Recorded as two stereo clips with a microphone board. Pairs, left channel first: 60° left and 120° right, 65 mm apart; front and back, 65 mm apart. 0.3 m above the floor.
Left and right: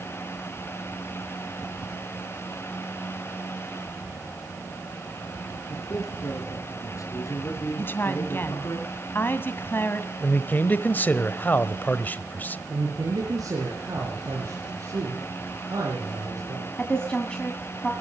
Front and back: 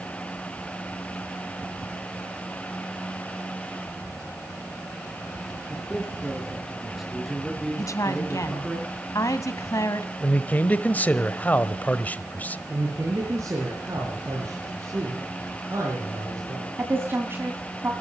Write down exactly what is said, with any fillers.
He tried again. I declare it. When we came to consider how the party should proceed. When we came to consider how the party should proceed, I advised that at this juncture,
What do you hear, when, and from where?
5.7 s a man speaking: 95° left, 4.5 m
7.8 s a woman speaking: 15° left, 1.9 m
10.2 s a man speaking: 35° left, 1.0 m
12.7 s a man speaking: 135° right, 5 m
16.8 s a woman speaking: 135° left, 2.5 m